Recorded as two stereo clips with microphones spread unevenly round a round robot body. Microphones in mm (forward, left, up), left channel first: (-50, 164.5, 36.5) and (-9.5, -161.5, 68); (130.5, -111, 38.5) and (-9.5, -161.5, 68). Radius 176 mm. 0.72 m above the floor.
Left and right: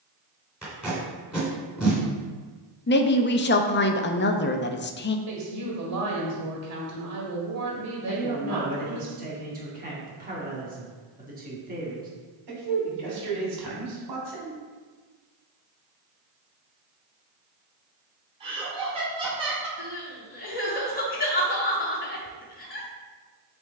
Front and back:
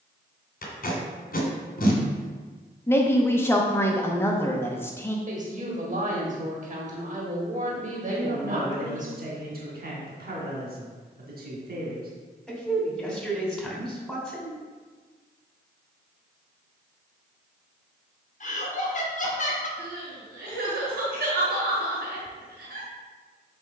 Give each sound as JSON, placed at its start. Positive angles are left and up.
{"t": 0.6, "sound": "tape being pulled", "azimuth_deg": 5, "distance_m": 2.5}
{"t": 2.9, "sound": "a woman speaking", "azimuth_deg": 70, "distance_m": 0.7}
{"t": 5.3, "sound": "a woman speaking", "azimuth_deg": -125, "distance_m": 2.0}
{"t": 8.1, "sound": "a man speaking", "azimuth_deg": -150, "distance_m": 2.5}
{"t": 12.5, "sound": "a man speaking", "azimuth_deg": -65, "distance_m": 3.0}
{"t": 18.4, "sound": "laughter", "azimuth_deg": -5, "distance_m": 2.0}
{"t": 19.8, "sound": "crying", "azimuth_deg": 160, "distance_m": 3.0}